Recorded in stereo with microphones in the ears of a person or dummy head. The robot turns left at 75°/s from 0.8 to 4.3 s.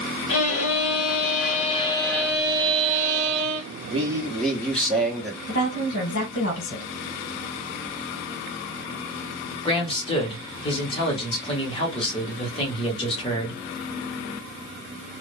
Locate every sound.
0.3 s a violin: 100° left, 1.1 m; by 3.7 s 120° right, 1.1 m
3.9 s a man speaking: 155° right, 0.9 m; by 5.4 s 175° left, 0.9 m
5.5 s a woman speaking: 55° left (ahead or behind), 1.4 m
9.7 s a man speaking: 30° left (ahead or behind), 1.1 m